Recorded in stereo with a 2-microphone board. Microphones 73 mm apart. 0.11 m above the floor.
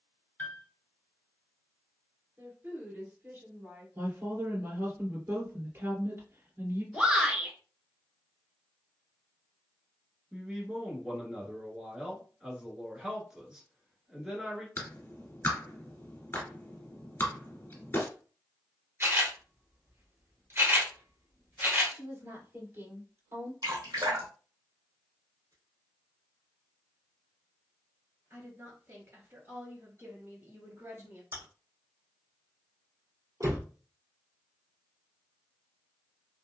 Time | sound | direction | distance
0.4 | a piano | 20° left (ahead or behind) | 1.6 m
2.4 | a woman speaking | 35° right (ahead or behind) | 2.0 m
4.0 | a woman speaking | 40° right (ahead or behind) | 1.9 m
6.9 | a shout | 15° right (ahead or behind) | 1.1 m
10.3 | a man speaking | 10° right (ahead or behind) | 1.2 m
14.8 | a clap | 35° left (ahead or behind) | 1.4 m
19.0 | a camera shutter | 40° right (ahead or behind) | 1.6 m
21.9 | a woman speaking | 45° right (ahead or behind) | 2.5 m
23.6 | dripping | 70° right (ahead or behind) | 2 m
28.3 | a woman speaking | 35° right (ahead or behind) | 1.7 m
31.3 | chewing | 70° right (ahead or behind) | 2 m
33.4 | a door slam | 60° right (ahead or behind) | 2 m